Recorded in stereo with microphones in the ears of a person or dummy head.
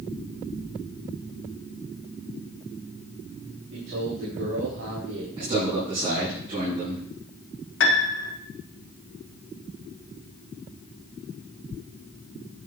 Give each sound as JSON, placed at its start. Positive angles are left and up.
{"t": 3.7, "sound": "a man speaking", "side_deg": -65, "distance_m": 4.5}
{"t": 5.4, "sound": "a man speaking", "side_deg": -25, "distance_m": 6.5}
{"t": 7.8, "sound": "a piano", "side_deg": 70, "distance_m": 1.6}